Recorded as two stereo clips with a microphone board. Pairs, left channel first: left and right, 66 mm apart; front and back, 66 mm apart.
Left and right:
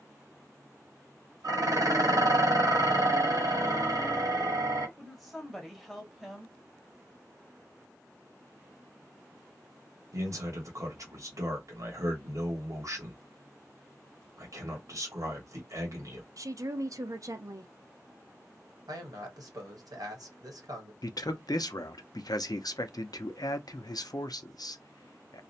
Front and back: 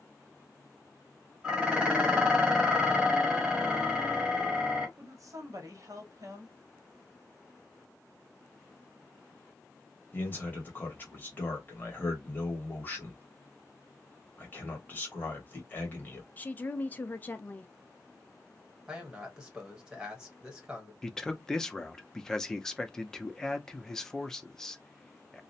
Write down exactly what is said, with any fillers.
Wouldn't somebody help him? The inside of the cottage was dark, and I heard no motion. I cannot describe the agony of... She drew me to her gently. I am not disposed to ask this congregation. He took this route because he expected to add to his forces.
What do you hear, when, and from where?
1.4 s dishes clattering: 105° right, 1.3 m
5.0 s a woman speaking: straight behind, 1.1 m
10.1 s a man speaking: 60° right, 1.1 m
16.4 s a woman speaking: 65° right, 0.5 m
18.9 s a man speaking: 100° right, 1.3 m
21.0 s a man speaking: 80° left, 0.5 m